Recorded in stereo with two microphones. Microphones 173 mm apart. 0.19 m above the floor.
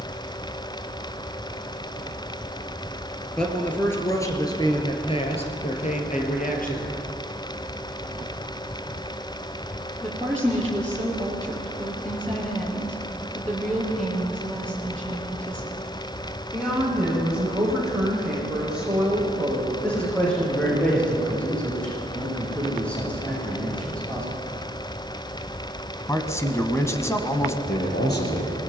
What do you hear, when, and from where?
3.4 s a man speaking: 5° left (ahead or behind), 3 m; by 6.9 s 50° left (ahead or behind), 3.5 m
10.0 s a woman speaking: 5° left (ahead or behind), 3.5 m
16.5 s a woman speaking: 5° right (ahead or behind), 8.5 m
19.8 s a man speaking: 5° left (ahead or behind), 8.5 m
26.1 s a man speaking: 15° left (ahead or behind), 1.6 m
27.6 s a man speaking: 65° left (ahead or behind), 5 m